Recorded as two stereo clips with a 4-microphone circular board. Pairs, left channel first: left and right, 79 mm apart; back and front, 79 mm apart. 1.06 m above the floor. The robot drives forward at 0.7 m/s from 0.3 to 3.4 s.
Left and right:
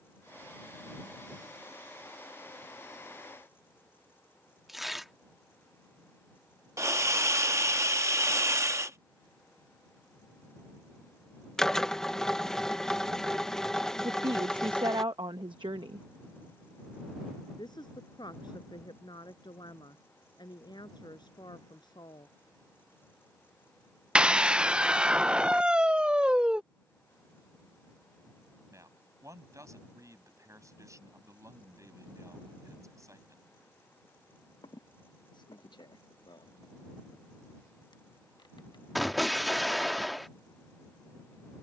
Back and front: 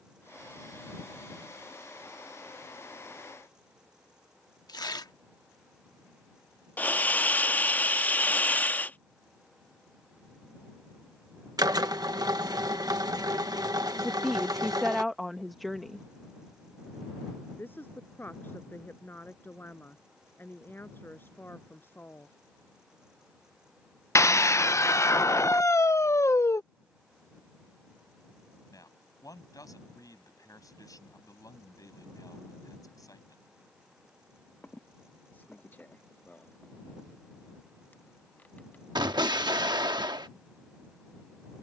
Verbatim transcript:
He set out on his journey. This is the crux of the hypnotic dilemma, and the answer is far from solved. Now, one doesn't read the Paris edition of the London Daily Mail with intense excitement. Squeaky chair. Well.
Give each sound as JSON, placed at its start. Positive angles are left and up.
{"t": 4.7, "sound": "tearing paper", "azimuth_deg": -175}
{"t": 6.8, "sound": "a hiss", "azimuth_deg": -120}
{"t": 11.6, "sound": "a drill", "azimuth_deg": 5}
{"t": 14.0, "sound": "a woman speaking", "azimuth_deg": -95}
{"t": 17.6, "sound": "a woman speaking", "azimuth_deg": 115}
{"t": 24.1, "sound": "a scream", "azimuth_deg": -165}
{"t": 28.7, "sound": "a man speaking", "azimuth_deg": -140}
{"t": 34.6, "sound": "a squeak", "azimuth_deg": 110}
{"t": 39.0, "sound": "an explosion", "azimuth_deg": 0}